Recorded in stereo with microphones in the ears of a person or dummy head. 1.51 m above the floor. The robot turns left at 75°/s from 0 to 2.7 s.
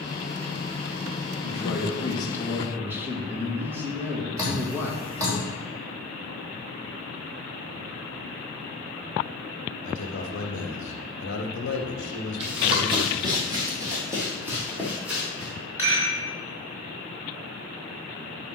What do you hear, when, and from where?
1.4 s a man speaking: 80° left, 2.5 m; by 5.4 s 15° right, 2.5 m
4.4 s dripping: 20° right (ahead or behind), 3.5 m
9.8 s a man speaking: 65° left (ahead or behind), 1.7 m
12.4 s running footsteps: 35° right (ahead or behind), 2.5 m; by 15.5 s 5° right (ahead or behind), 4 m
15.8 s a rattle: 15° right (ahead or behind), 4 m